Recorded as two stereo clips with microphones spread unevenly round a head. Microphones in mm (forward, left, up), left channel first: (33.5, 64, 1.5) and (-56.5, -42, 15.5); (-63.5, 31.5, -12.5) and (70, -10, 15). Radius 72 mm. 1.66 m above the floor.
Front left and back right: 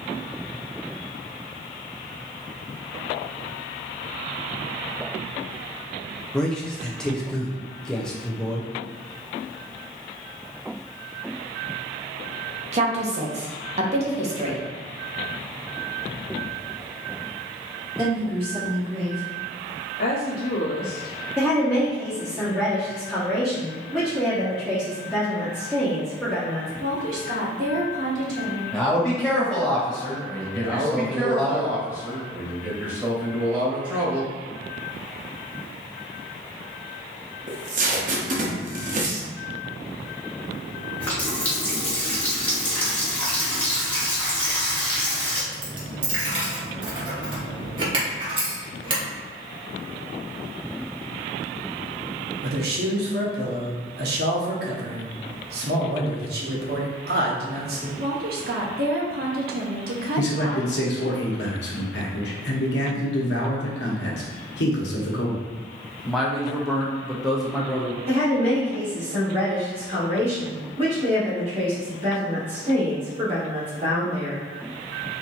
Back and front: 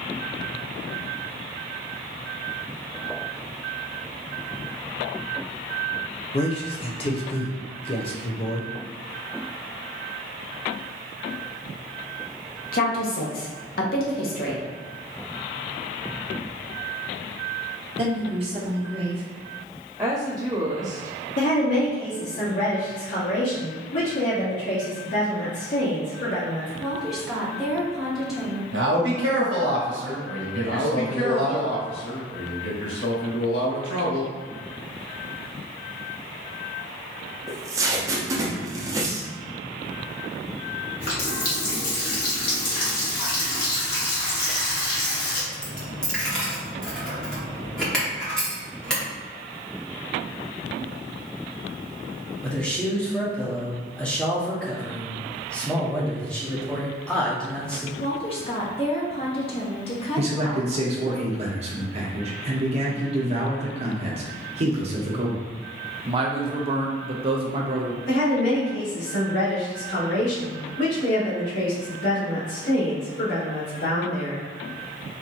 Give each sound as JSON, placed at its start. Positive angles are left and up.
{"t": 6.3, "sound": "a man speaking", "azimuth_deg": 140, "distance_m": 0.6}
{"t": 12.7, "sound": "a woman speaking", "azimuth_deg": -165, "distance_m": 1.0}
{"t": 18.0, "sound": "a woman speaking", "azimuth_deg": -70, "distance_m": 1.2}
{"t": 20.0, "sound": "a woman speaking", "azimuth_deg": 55, "distance_m": 1.3}
{"t": 21.4, "sound": "a woman speaking", "azimuth_deg": 150, "distance_m": 1.3}
{"t": 26.8, "sound": "a woman speaking", "azimuth_deg": -100, "distance_m": 1.0}
{"t": 28.7, "sound": "a man speaking", "azimuth_deg": -35, "distance_m": 1.5}
{"t": 30.6, "sound": "a man speaking", "azimuth_deg": 150, "distance_m": 2.0}
{"t": 37.5, "sound": "tape being pulled", "azimuth_deg": -85, "distance_m": 0.8}
{"t": 41.0, "sound": "a running tap", "azimuth_deg": 130, "distance_m": 1.3}
{"t": 45.5, "sound": "a dropped coin", "azimuth_deg": -100, "distance_m": 1.2}
{"t": 52.4, "sound": "a man speaking", "azimuth_deg": -110, "distance_m": 0.9}
{"t": 58.0, "sound": "a woman speaking", "azimuth_deg": -140, "distance_m": 0.9}
{"t": 60.2, "sound": "a man speaking", "azimuth_deg": 30, "distance_m": 1.0}
{"t": 66.1, "sound": "a man speaking", "azimuth_deg": -45, "distance_m": 0.6}
{"t": 68.1, "sound": "a woman speaking", "azimuth_deg": 180, "distance_m": 1.6}